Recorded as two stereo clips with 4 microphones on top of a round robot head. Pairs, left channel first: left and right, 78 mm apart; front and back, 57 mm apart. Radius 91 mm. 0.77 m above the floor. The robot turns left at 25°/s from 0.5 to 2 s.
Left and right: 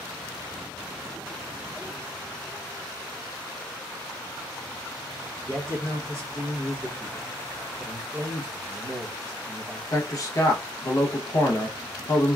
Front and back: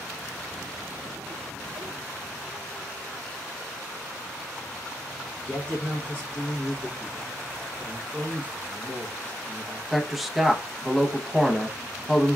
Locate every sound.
5.5 s a man speaking: 60° right, 0.9 m
9.9 s a man speaking: 90° left, 0.9 m